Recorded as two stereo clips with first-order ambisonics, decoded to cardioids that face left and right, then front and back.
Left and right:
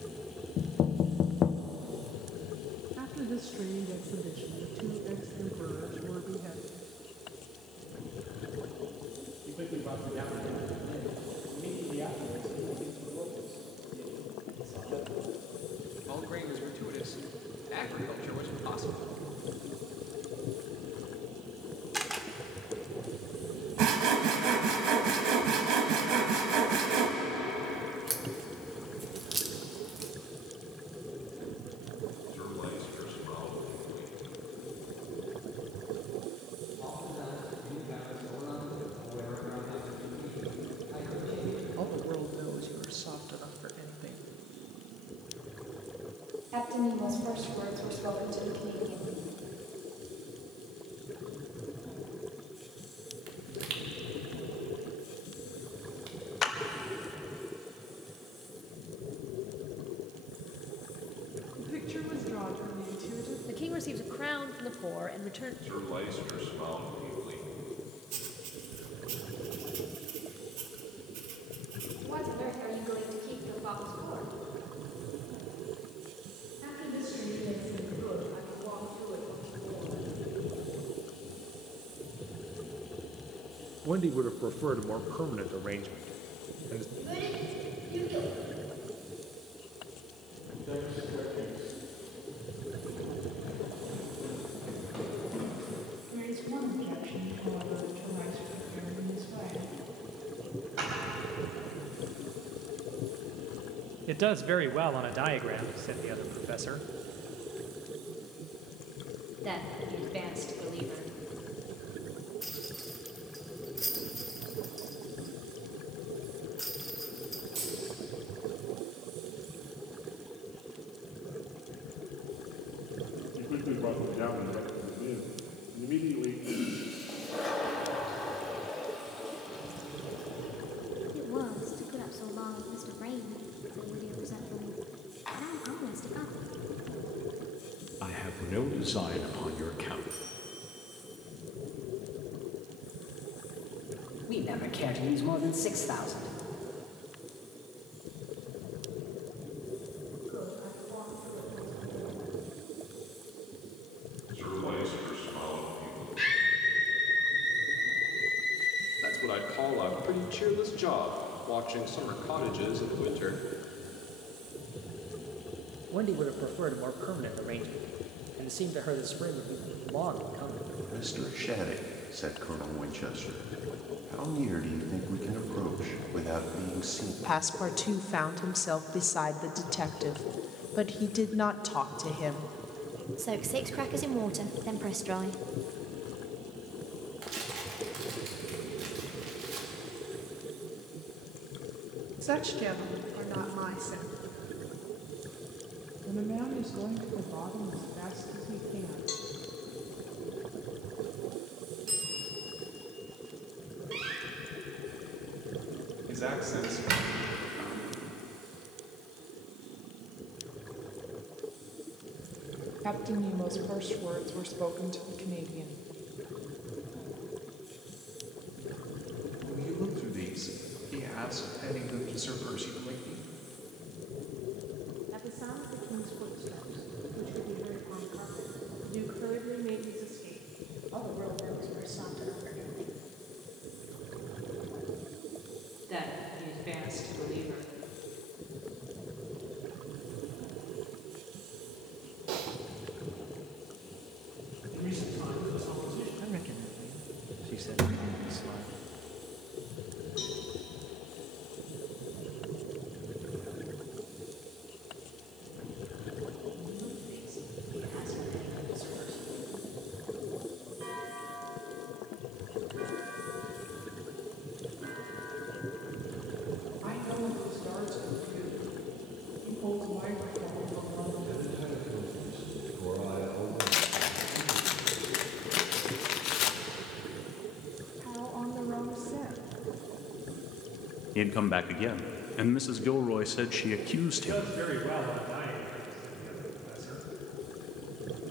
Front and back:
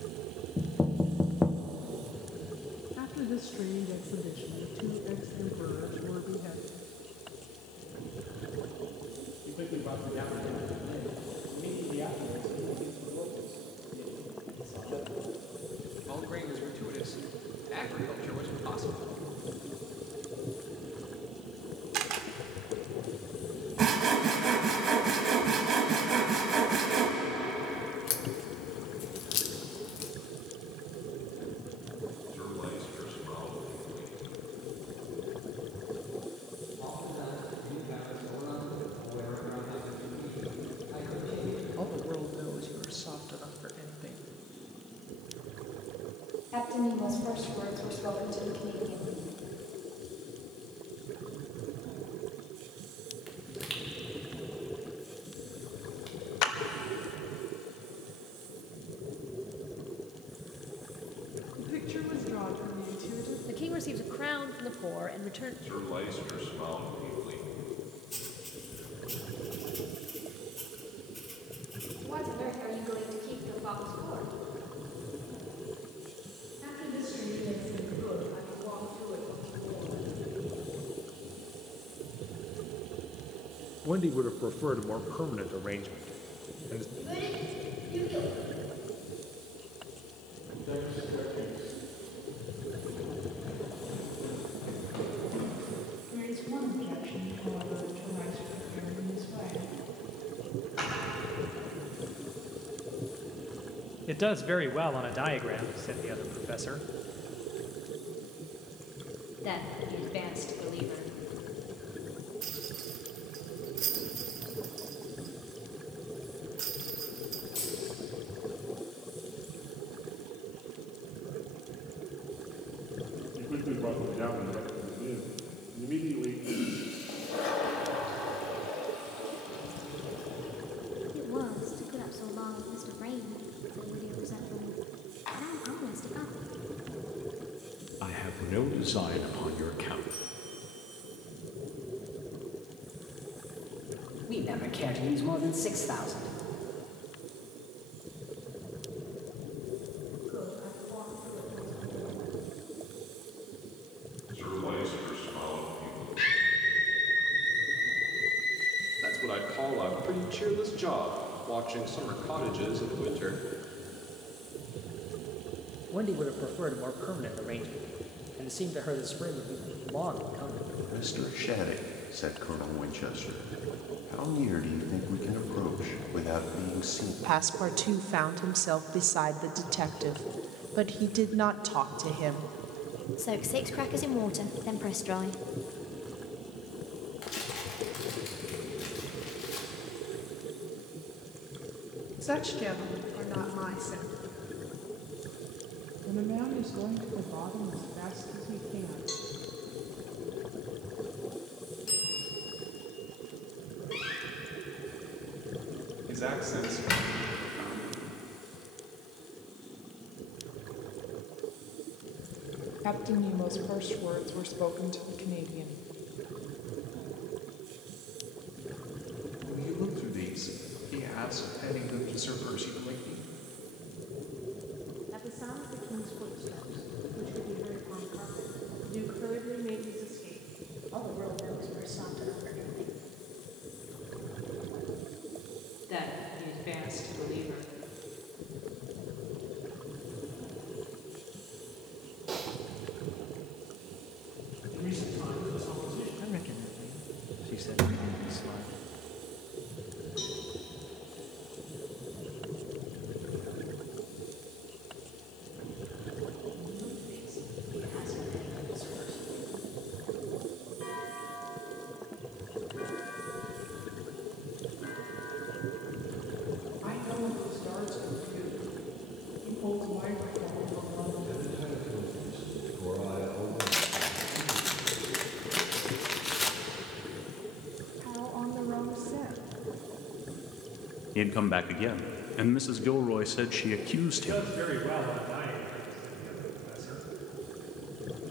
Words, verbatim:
After this strange exhibition, the two ex-emperors were beheaded. He quickly brought them down and immediately afterwards, he went into the locals. All grain was gratuitous. Agriculture was impossible. Captain Nemo's first words were spoken to the Canadian. The picture was drawn from the intuitive. The king receives a crown from the poor and returns. Sir Leicester smiled deeply. What on earth are you going to keep your father's for? Wendy would have preferred a more permanent arrangement. And you go. There is one objection, however, to Rice preparing this way. It does very well on a diagram, said the other professor. Then the advanced believer. Brought them down and let them in. And immediately, it was to put up so long with Mister Brain, said Lydia resentfully. But I'm always to come. I have no design upon your account. We never care to use more than six thousand. Cheerless job, watching summer cottages in the winter. Wendy would have preferred a more permanent arrangement, and it seemed to her that spring would be long coming. Mister Shattuck, said Colonel Winchester, how near do you think we can approach without being seen? Passepartout found himself beside the detective, but he did not talk to him. Soak six crackers in water, then press dry. Such gentlemen are not my scent. When a man is going to the bottom as fast as he can, his accents. Captain Nemo's first words were spoken to the Canadian. When you look through these, he asked, handing them to Sir Percy Blakeney. At the sound of the king's footsteps, which could be heard upon carpet, the Duke hurriedly made his escape. All the world knows you are soft enough for anything. Then he advanced to the lever. In recent times, this opposition. I reckon that way, she said with a smile. He had come back again, and Missus Gilroy said she accused him. He does very well on a diet, said the other professor.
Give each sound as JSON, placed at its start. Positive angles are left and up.
{"t": 0.6, "sound": "knocking", "azimuth_deg": 75, "distance_m": 0.6}
{"t": 3.0, "sound": "a woman speaking", "azimuth_deg": -25, "distance_m": 0.6}
{"t": 9.4, "sound": "a man speaking", "azimuth_deg": -15, "distance_m": 1.9}
{"t": 16.1, "sound": "a man speaking", "azimuth_deg": 75, "distance_m": 1.5}
{"t": 21.9, "sound": "a camera shutter", "azimuth_deg": -170, "distance_m": 0.8}
{"t": 23.8, "sound": "sawing", "azimuth_deg": -115, "distance_m": 1.6}
{"t": 28.1, "sound": "a crack", "azimuth_deg": -15, "distance_m": 0.9}
{"t": 32.3, "sound": "a man speaking", "azimuth_deg": 65, "distance_m": 3.5}
{"t": 36.8, "sound": "a man speaking", "azimuth_deg": 0, "distance_m": 3.5}
{"t": 41.8, "sound": "a woman speaking", "azimuth_deg": -85, "distance_m": 1.2}
{"t": 46.5, "sound": "a woman speaking", "azimuth_deg": -55, "distance_m": 3.5}
{"t": 53.3, "sound": "a pop", "azimuth_deg": -80, "distance_m": 1.8}
{"t": 56.4, "sound": "a clap", "azimuth_deg": 25, "distance_m": 1.0}
{"t": 61.6, "sound": "a woman speaking", "azimuth_deg": 5, "distance_m": 1.7}
{"t": 63.5, "sound": "a woman speaking", "azimuth_deg": 20, "distance_m": 0.6}
{"t": 65.6, "sound": "a man speaking", "azimuth_deg": -40, "distance_m": 2.0}
{"t": 68.1, "sound": "writing", "azimuth_deg": -85, "distance_m": 1.4}
{"t": 72.0, "sound": "a woman speaking", "azimuth_deg": -115, "distance_m": 3.5}
{"t": 76.6, "sound": "a woman speaking", "azimuth_deg": -90, "distance_m": 5.0}
{"t": 78.0, "sound": "a woman speaking", "azimuth_deg": -55, "distance_m": 4.0}
{"t": 83.8, "sound": "a man speaking", "azimuth_deg": -70, "distance_m": 0.5}
{"t": 87.0, "sound": "a child speaking", "azimuth_deg": -80, "distance_m": 3.5}
{"t": 90.7, "sound": "footsteps", "azimuth_deg": -15, "distance_m": 4.0}
{"t": 96.1, "sound": "a woman speaking", "azimuth_deg": -60, "distance_m": 5.0}
{"t": 100.8, "sound": "a clap", "azimuth_deg": -65, "distance_m": 4.5}
{"t": 104.1, "sound": "a man speaking", "azimuth_deg": -85, "distance_m": 0.6}
{"t": 109.4, "sound": "a woman speaking", "azimuth_deg": -20, "distance_m": 1.7}
{"t": 112.4, "sound": "a rattle", "azimuth_deg": -170, "distance_m": 0.7}
{"t": 117.5, "sound": "a dropped coin", "azimuth_deg": -40, "distance_m": 4.0}
{"t": 123.4, "sound": "a man speaking", "azimuth_deg": 85, "distance_m": 1.6}
{"t": 126.4, "sound": "a toilet flushing", "azimuth_deg": 5, "distance_m": 3.0}
{"t": 131.1, "sound": "a woman speaking", "azimuth_deg": 40, "distance_m": 1.4}
{"t": 135.3, "sound": "tapping", "azimuth_deg": 15, "distance_m": 1.5}
{"t": 138.0, "sound": "a man speaking", "azimuth_deg": 10, "distance_m": 1.3}
{"t": 140.1, "sound": "a bell", "azimuth_deg": -45, "distance_m": 6.0}
{"t": 144.3, "sound": "a man speaking", "azimuth_deg": 65, "distance_m": 1.7}
{"t": 150.3, "sound": "a woman speaking", "azimuth_deg": -60, "distance_m": 5.0}
{"t": 154.3, "sound": "a man speaking", "azimuth_deg": -45, "distance_m": 6.0}
{"t": 156.2, "sound": "a scream", "azimuth_deg": -5, "distance_m": 4.5}
{"t": 159.0, "sound": "a man speaking", "azimuth_deg": 95, "distance_m": 1.7}
{"t": 165.9, "sound": "a man speaking", "azimuth_deg": -90, "distance_m": 0.8}
{"t": 170.9, "sound": "a man speaking", "azimuth_deg": -15, "distance_m": 1.5}
{"t": 177.2, "sound": "a woman speaking", "azimuth_deg": 160, "distance_m": 0.6}
{"t": 183.2, "sound": "a woman speaking", "azimuth_deg": -35, "distance_m": 0.6}
{"t": 187.2, "sound": "tearing paper", "azimuth_deg": -45, "distance_m": 2.0}
{"t": 192.2, "sound": "a woman speaking", "azimuth_deg": -80, "distance_m": 1.2}
{"t": 196.1, "sound": "a woman speaking", "azimuth_deg": -155, "distance_m": 1.0}
{"t": 199.1, "sound": "a cowbell", "azimuth_deg": 75, "distance_m": 1.9}
{"t": 201.9, "sound": "a bell", "azimuth_deg": -45, "distance_m": 6.0}
{"t": 203.9, "sound": "a door slam", "azimuth_deg": -50, "distance_m": 2.0}
{"t": 206.1, "sound": "a man speaking", "azimuth_deg": -140, "distance_m": 2.5}
{"t": 212.8, "sound": "a woman speaking", "azimuth_deg": -10, "distance_m": 1.0}
{"t": 219.5, "sound": "a woman speaking", "azimuth_deg": -10, "distance_m": 2.0}
{"t": 225.1, "sound": "a woman speaking", "azimuth_deg": -100, "distance_m": 1.0}
{"t": 230.9, "sound": "a woman speaking", "azimuth_deg": -130, "distance_m": 2.5}
{"t": 235.9, "sound": "a woman speaking", "azimuth_deg": -20, "distance_m": 2.5}
{"t": 242.3, "sound": "typing on a keyboard", "azimuth_deg": -110, "distance_m": 0.8}
{"t": 244.7, "sound": "a man speaking", "azimuth_deg": -65, "distance_m": 6.5}
{"t": 246.2, "sound": "a man speaking", "azimuth_deg": -45, "distance_m": 0.8}
{"t": 247.8, "sound": "a thud", "azimuth_deg": -145, "distance_m": 1.5}
{"t": 250.2, "sound": "a cowbell", "azimuth_deg": 45, "distance_m": 4.0}
{"t": 256.5, "sound": "a woman speaking", "azimuth_deg": -65, "distance_m": 5.0}
{"t": 260.8, "sound": "a clunk", "azimuth_deg": -55, "distance_m": 5.5}
{"t": 266.8, "sound": "a woman speaking", "azimuth_deg": -40, "distance_m": 4.5}
{"t": 271.3, "sound": "a man speaking", "azimuth_deg": -80, "distance_m": 2.5}
{"t": 273.6, "sound": "tearing paper", "azimuth_deg": 75, "distance_m": 0.8}
{"t": 278.0, "sound": "a woman speaking", "azimuth_deg": -155, "distance_m": 1.3}
{"t": 281.1, "sound": "a man speaking", "azimuth_deg": 40, "distance_m": 0.6}
{"t": 284.1, "sound": "a man speaking", "azimuth_deg": -130, "distance_m": 2.0}